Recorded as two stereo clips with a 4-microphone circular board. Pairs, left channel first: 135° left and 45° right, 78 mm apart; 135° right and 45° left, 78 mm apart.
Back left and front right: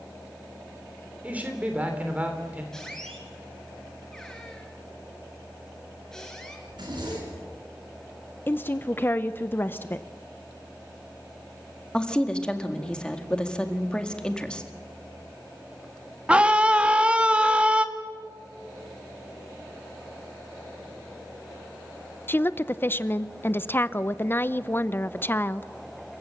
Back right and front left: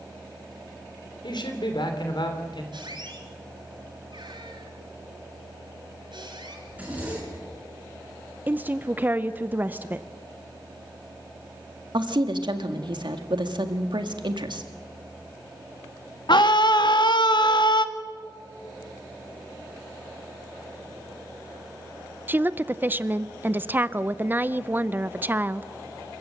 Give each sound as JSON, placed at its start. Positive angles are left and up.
{"t": 1.2, "sound": "a man speaking", "azimuth_deg": -115, "distance_m": 3.0}
{"t": 2.7, "sound": "a squeak", "azimuth_deg": 50, "distance_m": 3.0}
{"t": 6.7, "sound": "a zipper", "azimuth_deg": -25, "distance_m": 5.5}
{"t": 8.5, "sound": "a woman speaking", "azimuth_deg": 95, "distance_m": 0.6}
{"t": 11.9, "sound": "a woman speaking", "azimuth_deg": 55, "distance_m": 1.8}
{"t": 16.3, "sound": "a scream", "azimuth_deg": -120, "distance_m": 1.5}
{"t": 22.3, "sound": "a woman speaking", "azimuth_deg": 95, "distance_m": 0.6}